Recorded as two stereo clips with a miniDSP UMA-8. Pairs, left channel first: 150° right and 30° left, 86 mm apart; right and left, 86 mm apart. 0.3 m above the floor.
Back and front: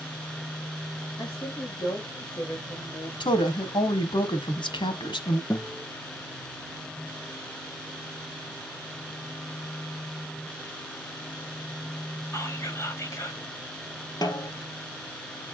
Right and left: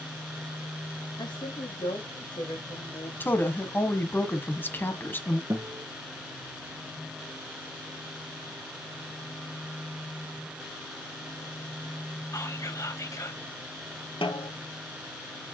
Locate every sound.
1.2 s a woman speaking: 115° right, 6 m; by 3.1 s 110° right, 7 m
3.2 s a woman speaking: 155° right, 1.7 m
5.5 s a guitar: 140° left, 1.7 m
12.3 s whispering: 110° right, 1.9 m
14.2 s a snare drum: 105° right, 1.5 m